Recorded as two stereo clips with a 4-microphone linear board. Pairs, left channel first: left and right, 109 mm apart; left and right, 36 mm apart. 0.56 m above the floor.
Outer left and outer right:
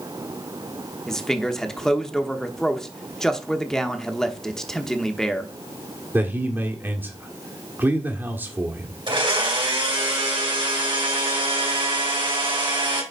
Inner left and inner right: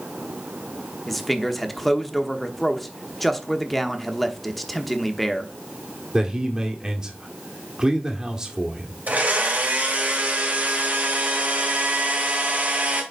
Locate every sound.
1.1 s a man speaking: 5° left (ahead or behind), 1.0 m
6.1 s a man speaking: 15° right (ahead or behind), 1.4 m
9.1 s a blender: 50° right (ahead or behind), 2.5 m